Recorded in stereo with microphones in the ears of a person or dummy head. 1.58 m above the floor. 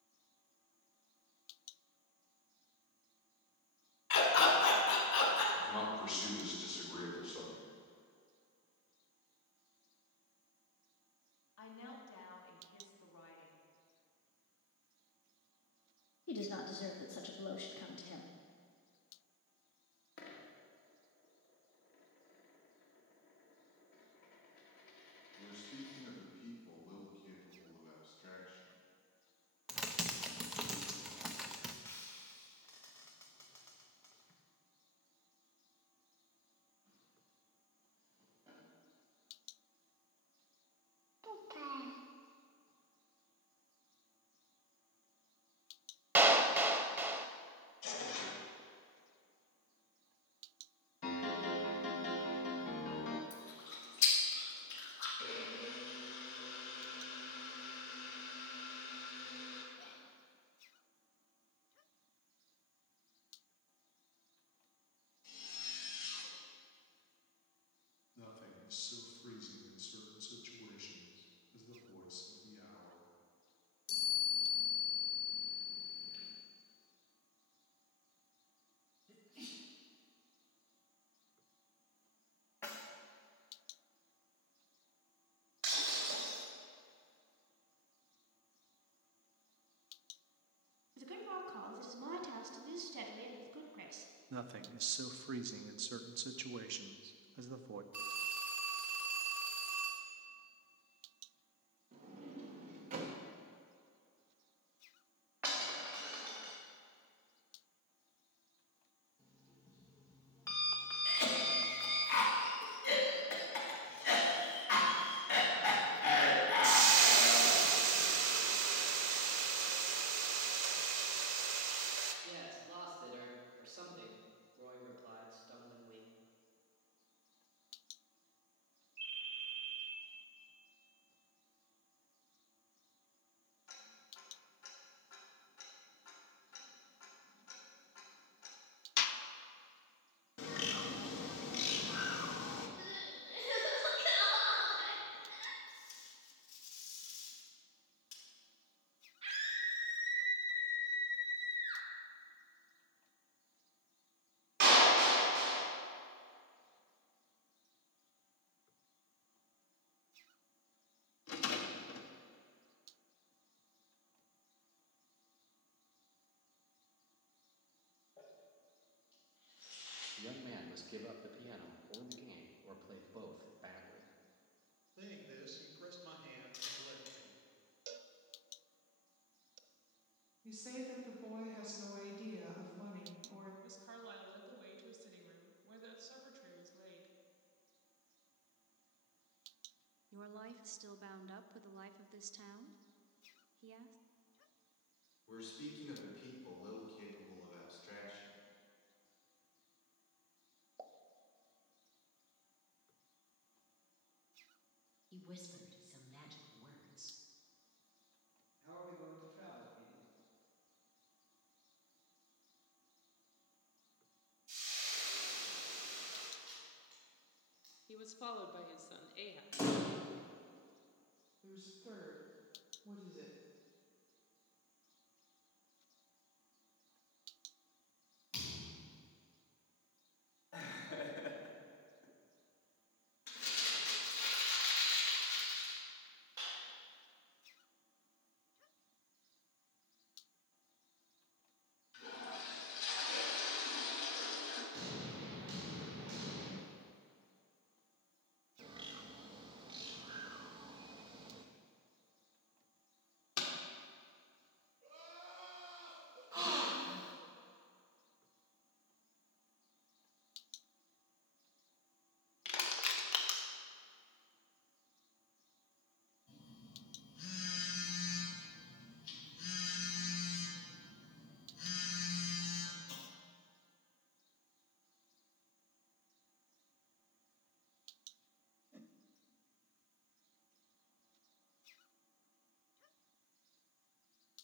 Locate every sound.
4.1 s a dog barking: 60° left (ahead or behind), 2.5 m; by 5.4 s 75° left (ahead or behind), 3 m
5.5 s a man speaking: 30° left (ahead or behind), 3.5 m
11.6 s a woman speaking: 70° left (ahead or behind), 1.5 m
16.3 s a woman speaking: 80° left, 0.8 m
20.2 s a dropped coin: 50° left (ahead or behind), 1.7 m
25.4 s a man speaking: 50° left (ahead or behind), 2.5 m
29.7 s typing on a keyboard: centre (ahead or behind), 0.5 m
31.9 s frying: 15° left (ahead or behind), 0.9 m
36.9 s a drawer: 15° right (ahead or behind), 4.5 m
41.2 s a child speaking: 10° right (ahead or behind), 1.0 m
46.1 s a clap: 10° right (ahead or behind), 0.6 m
47.8 s tearing paper: 75° left (ahead or behind), 2.5 m
51.0 s a piano: 45° left (ahead or behind), 1.3 m
53.3 s chewing: 65° left (ahead or behind), 2.5 m
55.2 s a blender: 55° left (ahead or behind), 3 m
59.8 s whispering: 50° left (ahead or behind), 1.6 m
65.2 s a zipper: 75° left (ahead or behind), 2.5 m
68.2 s a man speaking: 75° left (ahead or behind), 3.5 m
73.9 s a chime: 70° left (ahead or behind), 4.5 m
79.1 s a sneeze: 5° left (ahead or behind), 2.5 m
82.6 s keys jangling: 15° left (ahead or behind), 1.1 m
85.6 s breaking glass: 65° right (ahead or behind), 3 m
91.0 s a woman speaking: 75° right (ahead or behind), 1.2 m
94.3 s a man speaking: 60° right (ahead or behind), 0.6 m
97.9 s a phone ringing: 5° right (ahead or behind), 1.1 m
101.9 s a sliding door: 45° right (ahead or behind), 1.0 m
105.4 s breaking glass: 5° right (ahead or behind), 2.0 m
109.2 s an alarm clock: 20° left (ahead or behind), 1.2 m
111.0 s a cough: 55° left (ahead or behind), 3 m
116.6 s frying: 85° right, 1.1 m
122.2 s a man speaking: 45° right (ahead or behind), 2.5 m
129.0 s a ringtone: 55° right (ahead or behind), 2.5 m
133.7 s ticking: 65° left (ahead or behind), 2 m
139.0 s a gunshot: 50° left (ahead or behind), 0.6 m
140.4 s a bird: 80° left, 1.1 m
142.8 s crying: 15° left (ahead or behind), 2.5 m
145.7 s tape being pulled: 85° left, 3.5 m
149.2 s a scream: 30° right (ahead or behind), 1.7 m
154.6 s a clap: 55° right (ahead or behind), 3.5 m
161.3 s a rattle: 80° left, 1.0 m
168.2 s crumpling: 25° left (ahead or behind), 3 m
170.2 s a man speaking: 20° right (ahead or behind), 1.1 m
175.0 s a man speaking: 65° right (ahead or behind), 1.9 m
176.5 s a camera shutter: 75° left (ahead or behind), 2.5 m
177.9 s a cowbell: 65° right (ahead or behind), 0.7 m
180.4 s a woman speaking: 5° right (ahead or behind), 3 m
183.6 s a woman speaking: 80° right, 1.4 m
190.1 s a woman speaking: 70° right (ahead or behind), 0.6 m
195.3 s a man speaking: 85° left, 4 m
200.8 s a pop: 20° right (ahead or behind), 0.6 m
205.1 s a woman speaking: centre (ahead or behind), 1.7 m
208.6 s a man speaking: 80° right, 3 m
214.5 s frying: 40° right (ahead or behind), 2.5 m
216.4 s a camera shutter: 5° right (ahead or behind), 3 m
217.9 s a woman speaking: 35° left (ahead or behind), 0.6 m
219.5 s a door slam: 15° left (ahead or behind), 1.4 m
221.4 s a woman speaking: 10° right (ahead or behind), 1.3 m
228.3 s a thud: 35° left (ahead or behind), 3 m
230.5 s laughter: 75° left (ahead or behind), 1.7 m
233.3 s crumpling: 60° left (ahead or behind), 3 m
236.4 s a clap: 15° right (ahead or behind), 4 m
241.9 s a toilet flushing: 65° left (ahead or behind), 2.5 m
244.7 s an explosion: 55° right (ahead or behind), 3 m
248.6 s a bird: 25° right (ahead or behind), 0.7 m
253.4 s a pop: 85° left, 1.9 m
254.8 s crying: 30° right (ahead or behind), 1.9 m
256.3 s a gasp: 15° right (ahead or behind), 1.5 m
262.4 s crushing: 35° left (ahead or behind), 0.7 m
266.3 s a phone buzzing: 65° left (ahead or behind), 3 m
272.9 s a clunk: 65° left (ahead or behind), 0.8 m
278.7 s a whoosh: 10° right (ahead or behind), 0.6 m